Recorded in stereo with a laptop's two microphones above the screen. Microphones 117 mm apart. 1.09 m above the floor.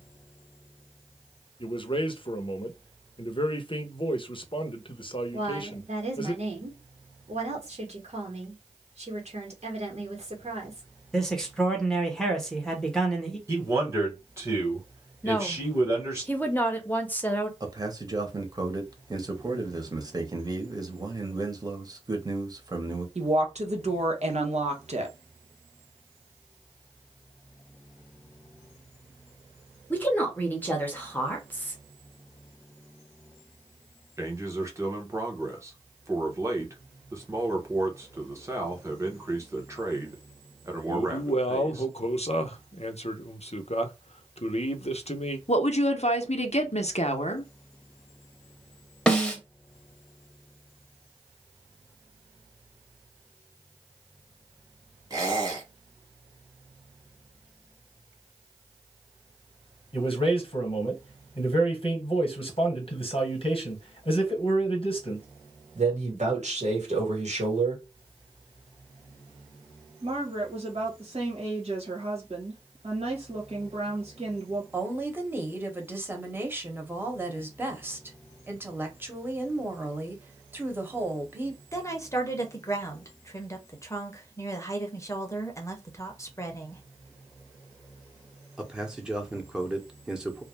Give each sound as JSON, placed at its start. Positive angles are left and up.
{"t": 1.6, "sound": "a man speaking", "side_deg": 45, "distance_m": 0.6}
{"t": 5.3, "sound": "a woman speaking", "side_deg": -70, "distance_m": 1.2}
{"t": 11.1, "sound": "a man speaking", "side_deg": 5, "distance_m": 0.7}
{"t": 13.5, "sound": "a man speaking", "side_deg": -25, "distance_m": 1.3}
{"t": 15.2, "sound": "a woman speaking", "side_deg": 15, "distance_m": 0.8}
{"t": 17.6, "sound": "a man speaking", "side_deg": -35, "distance_m": 0.9}
{"t": 23.1, "sound": "a woman speaking", "side_deg": -70, "distance_m": 0.9}
{"t": 29.9, "sound": "a woman speaking", "side_deg": 15, "distance_m": 0.8}
{"t": 34.2, "sound": "a man speaking", "side_deg": -25, "distance_m": 0.7}
{"t": 40.9, "sound": "a man speaking", "side_deg": 65, "distance_m": 0.6}
{"t": 45.5, "sound": "a woman speaking", "side_deg": 70, "distance_m": 0.6}
{"t": 49.1, "sound": "a snare drum", "side_deg": 5, "distance_m": 0.7}
{"t": 55.1, "sound": "a squeak", "side_deg": -35, "distance_m": 1.1}
{"t": 59.9, "sound": "a man speaking", "side_deg": 50, "distance_m": 1.1}
{"t": 65.8, "sound": "a man speaking", "side_deg": -75, "distance_m": 1.4}
{"t": 70.0, "sound": "a woman speaking", "side_deg": -60, "distance_m": 1.1}
{"t": 74.7, "sound": "a woman speaking", "side_deg": -15, "distance_m": 1.1}
{"t": 81.7, "sound": "a woman speaking", "side_deg": 25, "distance_m": 0.6}
{"t": 88.6, "sound": "a man speaking", "side_deg": -5, "distance_m": 0.8}